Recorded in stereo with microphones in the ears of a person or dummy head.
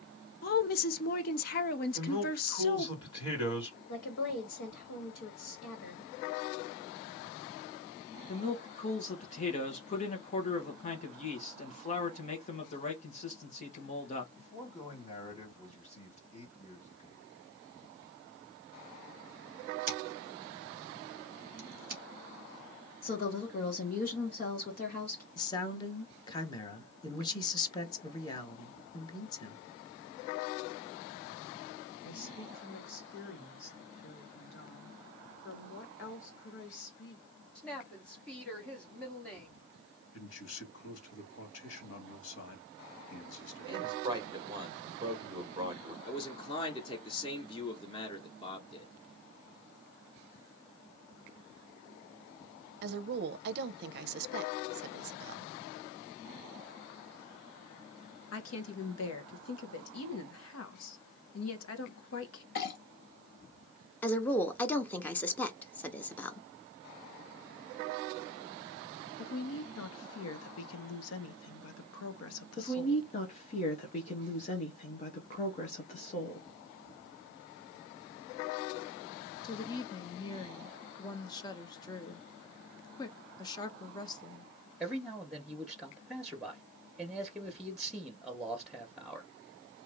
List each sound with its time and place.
0.4 s a woman speaking: 45° left (ahead or behind), 0.6 m
1.9 s a man speaking: 35° left (ahead or behind), 2 m
3.9 s a woman speaking: 75° left (ahead or behind), 1.7 m
8.3 s a man speaking: 45° left (ahead or behind), 1.3 m
14.3 s a man speaking: 45° left (ahead or behind), 2 m
19.9 s scissors: 35° right (ahead or behind), 1.4 m
23.0 s a woman speaking: 55° left (ahead or behind), 1.8 m
25.4 s a man speaking: 15° left (ahead or behind), 1.1 m
32.0 s a woman speaking: 70° left (ahead or behind), 1.6 m
37.5 s a woman speaking: 15° left (ahead or behind), 1.3 m
40.1 s a man speaking: 70° left (ahead or behind), 1.7 m
43.7 s a man speaking: 15° right (ahead or behind), 1.3 m
46.0 s a man speaking: 20° left (ahead or behind), 0.9 m
52.8 s a woman speaking: 65° right (ahead or behind), 0.5 m
58.3 s a woman speaking: 80° left, 1.0 m
62.5 s a clink: 50° left (ahead or behind), 1.1 m
64.0 s a woman speaking: centre (ahead or behind), 0.7 m
69.2 s a woman speaking: 75° left (ahead or behind), 0.9 m
72.6 s a woman speaking: 40° left (ahead or behind), 0.9 m
79.4 s a woman speaking: 15° left (ahead or behind), 0.5 m
84.8 s a man speaking: 10° right (ahead or behind), 0.8 m